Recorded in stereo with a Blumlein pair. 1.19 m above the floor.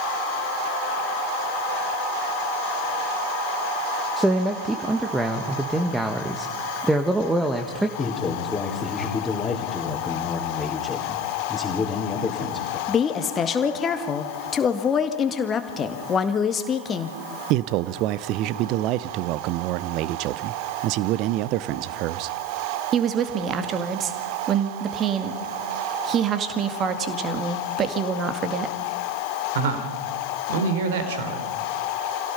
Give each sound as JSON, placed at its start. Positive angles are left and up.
{"t": 4.2, "sound": "a man speaking", "azimuth_deg": -5, "distance_m": 1.5}
{"t": 8.0, "sound": "a man speaking", "azimuth_deg": 10, "distance_m": 4.5}
{"t": 12.9, "sound": "a woman speaking", "azimuth_deg": 20, "distance_m": 2.0}
{"t": 17.5, "sound": "a man speaking", "azimuth_deg": -40, "distance_m": 0.7}
{"t": 22.9, "sound": "a woman speaking", "azimuth_deg": -30, "distance_m": 2.0}
{"t": 29.6, "sound": "a man speaking", "azimuth_deg": -55, "distance_m": 3.5}